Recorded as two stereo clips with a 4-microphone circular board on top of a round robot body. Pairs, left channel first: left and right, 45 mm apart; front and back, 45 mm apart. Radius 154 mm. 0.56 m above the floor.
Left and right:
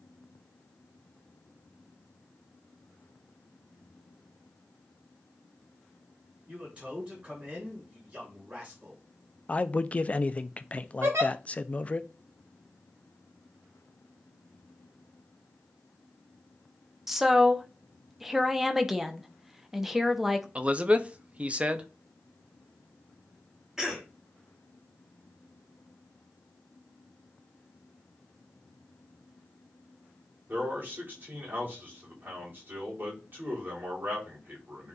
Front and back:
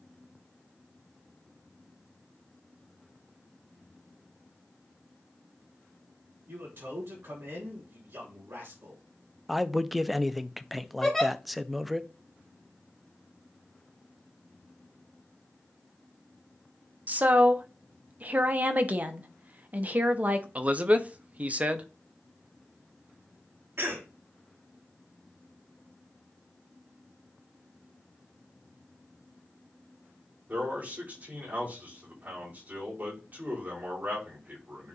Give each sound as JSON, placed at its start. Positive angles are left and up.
{"t": 6.5, "sound": "a man speaking", "azimuth_deg": -155, "distance_m": 6.0}
{"t": 9.5, "sound": "a man speaking", "azimuth_deg": 95, "distance_m": 0.7}
{"t": 11.0, "sound": "a giggle", "azimuth_deg": -80, "distance_m": 1.1}
{"t": 17.1, "sound": "a woman speaking", "azimuth_deg": -170, "distance_m": 1.1}
{"t": 20.6, "sound": "a man speaking", "azimuth_deg": -140, "distance_m": 0.8}
{"t": 23.8, "sound": "a cough", "azimuth_deg": -175, "distance_m": 2.5}
{"t": 30.5, "sound": "a man speaking", "azimuth_deg": -130, "distance_m": 3.5}